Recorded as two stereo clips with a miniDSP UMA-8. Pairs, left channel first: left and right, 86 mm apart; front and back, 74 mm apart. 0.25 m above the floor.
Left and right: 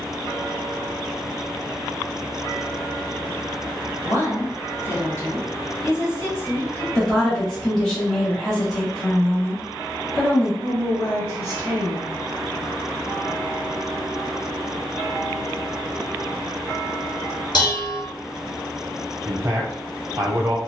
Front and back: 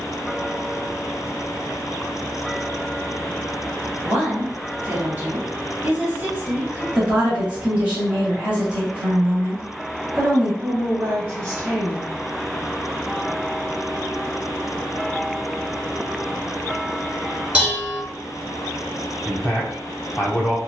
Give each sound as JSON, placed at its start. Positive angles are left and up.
{"t": 4.0, "sound": "a woman speaking", "azimuth_deg": 130, "distance_m": 1.8}
{"t": 7.0, "sound": "a woman speaking", "azimuth_deg": 175, "distance_m": 0.9}
{"t": 10.6, "sound": "a woman speaking", "azimuth_deg": 125, "distance_m": 1.3}
{"t": 17.5, "sound": "dishes clattering", "azimuth_deg": 110, "distance_m": 1.5}
{"t": 19.2, "sound": "a man speaking", "azimuth_deg": -85, "distance_m": 1.3}